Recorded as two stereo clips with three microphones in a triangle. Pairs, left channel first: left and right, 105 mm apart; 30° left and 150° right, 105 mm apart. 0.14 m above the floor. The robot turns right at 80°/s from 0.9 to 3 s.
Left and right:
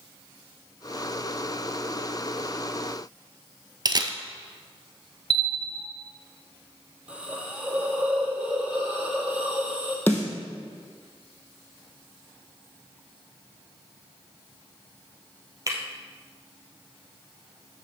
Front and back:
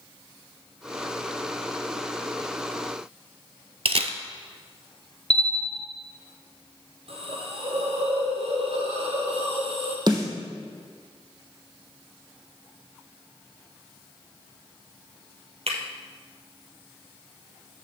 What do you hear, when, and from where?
3.9 s a camera shutter: 135° right, 0.8 m
5.3 s a bell: 110° left, 0.8 m
7.1 s a hiss: 170° right, 2.0 m
10.1 s a snare drum: 160° left, 2.5 m
15.7 s breaking glass: 145° right, 2 m